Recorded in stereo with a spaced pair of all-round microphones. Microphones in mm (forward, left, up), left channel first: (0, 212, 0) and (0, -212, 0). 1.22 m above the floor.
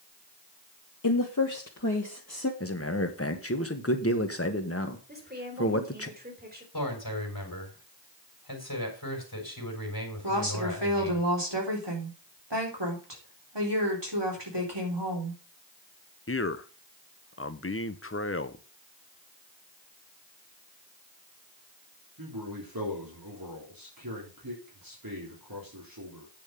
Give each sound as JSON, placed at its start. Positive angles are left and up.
{"t": 1.0, "sound": "a woman speaking", "side_deg": 50, "distance_m": 1.2}
{"t": 2.6, "sound": "a man speaking", "side_deg": 30, "distance_m": 1.4}
{"t": 5.1, "sound": "a woman speaking", "side_deg": -20, "distance_m": 3.5}
{"t": 6.7, "sound": "a man speaking", "side_deg": 50, "distance_m": 3.5}
{"t": 10.2, "sound": "a woman speaking", "side_deg": -75, "distance_m": 4.0}
{"t": 16.3, "sound": "a man speaking", "side_deg": 30, "distance_m": 0.7}
{"t": 22.2, "sound": "a man speaking", "side_deg": -55, "distance_m": 3.5}